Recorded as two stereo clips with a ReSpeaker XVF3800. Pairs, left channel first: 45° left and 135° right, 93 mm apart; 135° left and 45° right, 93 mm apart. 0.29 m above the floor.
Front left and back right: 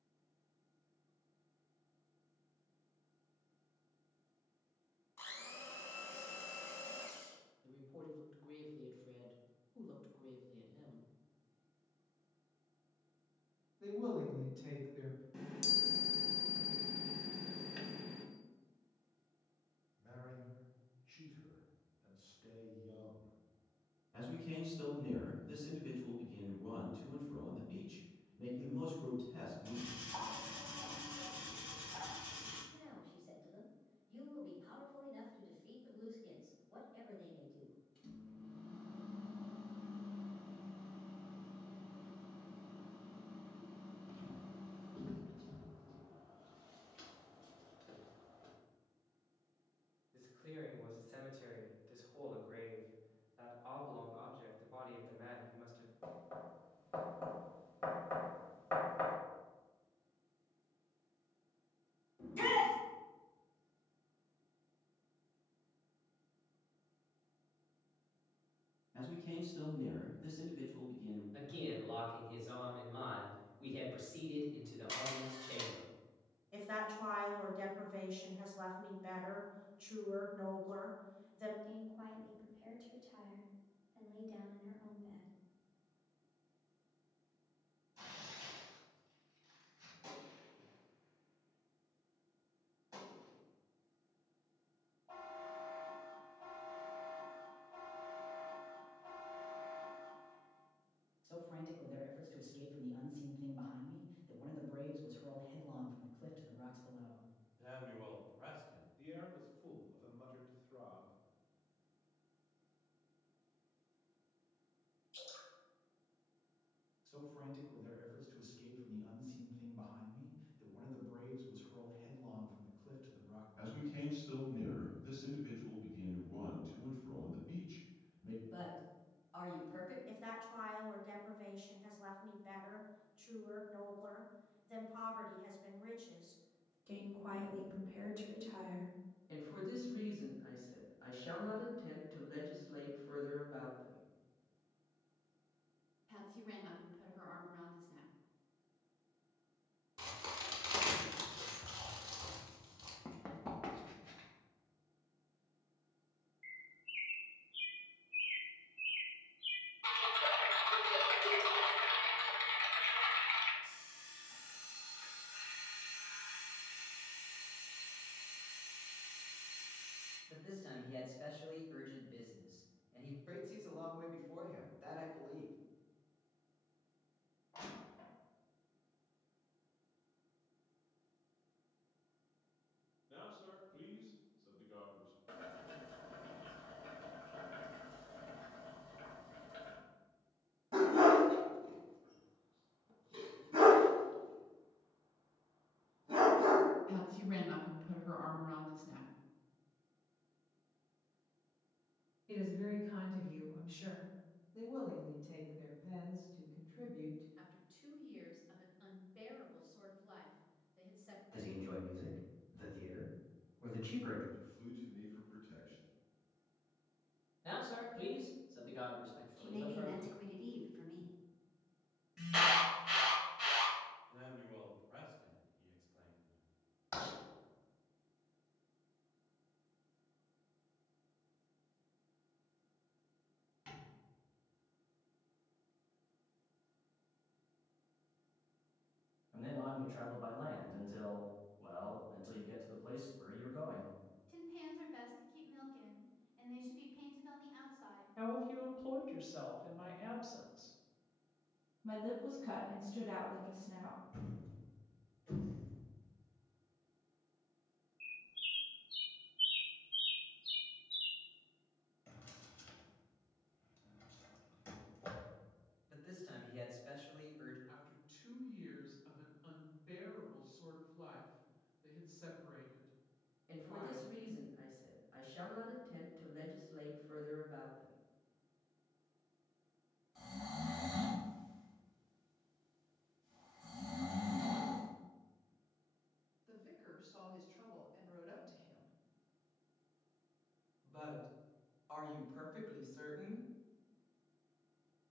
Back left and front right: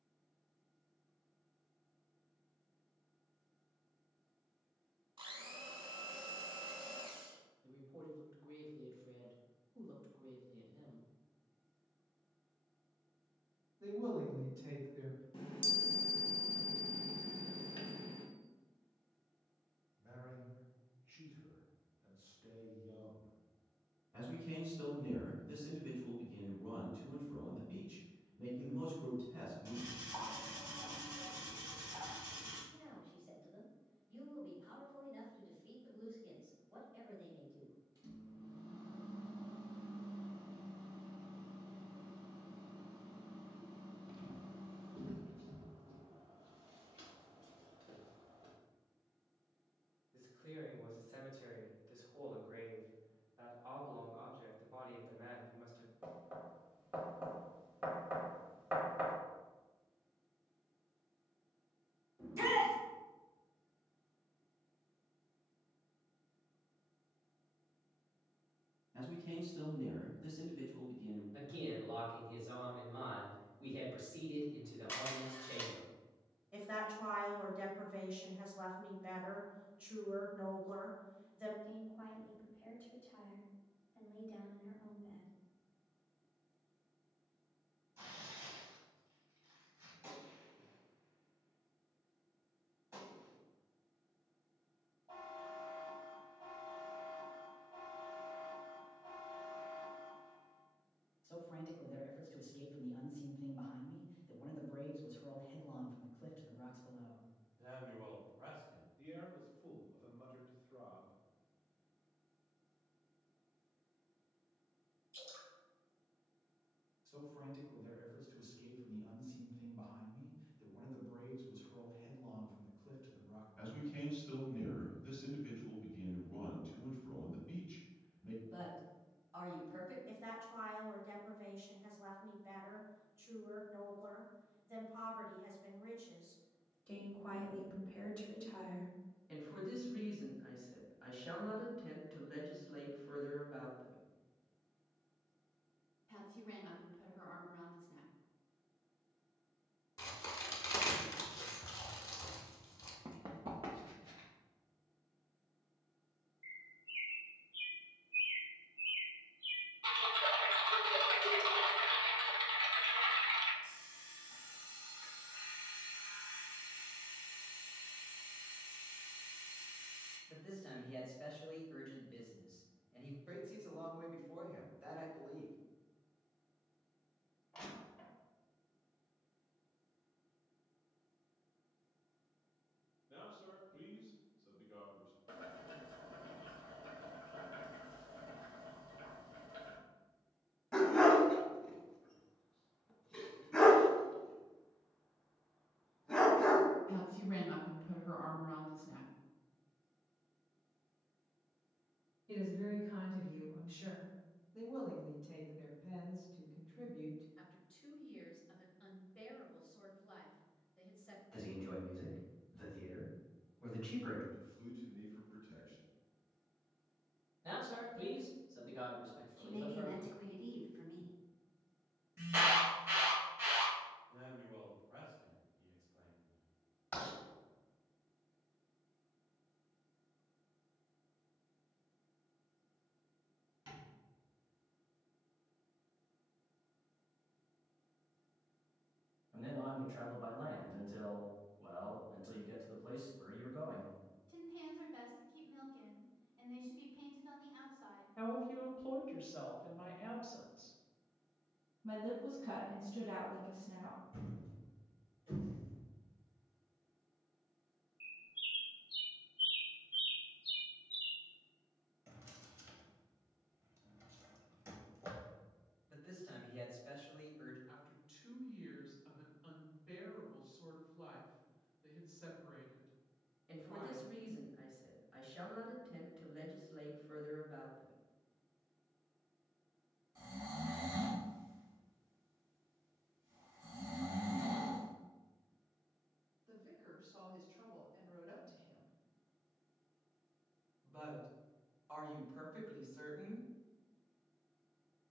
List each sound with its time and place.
5.2 s a blender: 20° right, 0.5 m
7.6 s a woman speaking: 45° right, 1.1 m
13.8 s a man speaking: 50° right, 2.0 m
15.3 s a chime: 140° left, 0.5 m
20.0 s a man speaking: 60° right, 1.4 m
24.1 s a man speaking: 25° right, 1.7 m
29.6 s cutlery clinking: 75° right, 1.0 m
32.7 s a woman speaking: 70° right, 1.3 m
38.0 s a microwave: 35° right, 1.0 m
44.1 s footsteps: 80° right, 0.6 m; by 48.5 s 45° right, 3 m
50.1 s a man speaking: 70° right, 2.0 m
56.0 s knocking: straight ahead, 0.8 m
62.2 s a shout: 10° right, 1.4 m
68.9 s a man speaking: 5° right, 1.7 m
71.3 s a man speaking: 45° right, 2.0 m
74.9 s a camera shutter: 160° right, 0.5 m
76.5 s a woman speaking: 85° right, 0.9 m
81.6 s a woman speaking: 160° left, 1.6 m
88.0 s tearing paper: 90° right, 1.2 m
90.0 s a gunshot: 95° right, 1.1 m
95.1 s a buzzer: 65° right, 1.8 m
101.2 s a man speaking: 95° left, 1.3 m
107.6 s a man speaking: 40° right, 1.6 m
109.0 s a man speaking: 40° right, 1.0 m
115.1 s dripping: straight ahead, 1.2 m
117.0 s a man speaking: 35° right, 1.9 m
123.6 s a man speaking: 70° left, 1.8 m
128.4 s a woman speaking: 5° right, 1.8 m
130.1 s a woman speaking: 60° right, 1.0 m
136.9 s a woman speaking: 170° right, 1.0 m
139.3 s a woman speaking: 35° left, 1.3 m
146.1 s a woman speaking: 150° left, 1.1 m
150.0 s a crack: 175° right, 0.6 m
153.1 s running footsteps: 20° right, 0.7 m; by 154.3 s 75° right, 1.7 m
156.4 s a bird: 40° right, 0.8 m
159.8 s typing on a keyboard: 10° right, 0.5 m
163.6 s an alarm clock: 65° right, 1.4 m
170.3 s a man speaking: 70° left, 0.9 m
173.3 s a woman speaking: 90° right, 0.9 m
177.5 s crushing: 60° left, 1.3 m
183.1 s a man speaking: 40° right, 1.1 m
185.3 s boiling: 75° right, 1.1 m
190.7 s a dog barking: 145° right, 0.7 m
196.9 s a woman speaking: 115° left, 1.6 m
202.3 s a woman speaking: 30° right, 1.3 m
204.5 s a man speaking: 40° left, 1.5 m
207.4 s a woman speaking: 175° right, 0.9 m
211.3 s a man speaking: 55° left, 1.5 m
214.3 s a man speaking: 20° right, 2.0 m
217.4 s a man speaking: 15° right, 1.8 m
219.4 s a woman speaking: 45° right, 1.9 m
222.2 s an alarm: 60° right, 1.0 m
224.1 s a man speaking: 50° right, 1.7 m
226.9 s writing: 80° left, 1.7 m
233.7 s tapping: 60° right, 1.5 m
239.3 s a man speaking: 15° right, 1.5 m
244.3 s a woman speaking: 30° right, 1.8 m
248.2 s a woman speaking: 115° left, 0.9 m
251.8 s a woman speaking: 80° right, 1.7 m
254.1 s a thud: 30° right, 2.0 m
258.0 s a bird: 125° left, 0.9 m
262.1 s a drawer: 5° right, 0.6 m
265.9 s a man speaking: 65° right, 0.9 m
267.7 s a woman speaking: 20° left, 1.3 m
273.5 s a woman speaking: 125° right, 1.5 m
280.1 s snoring: 50° right, 1.5 m
286.5 s a woman speaking: 45° right, 2.0 m
290.8 s a woman speaking: 80° right, 1.2 m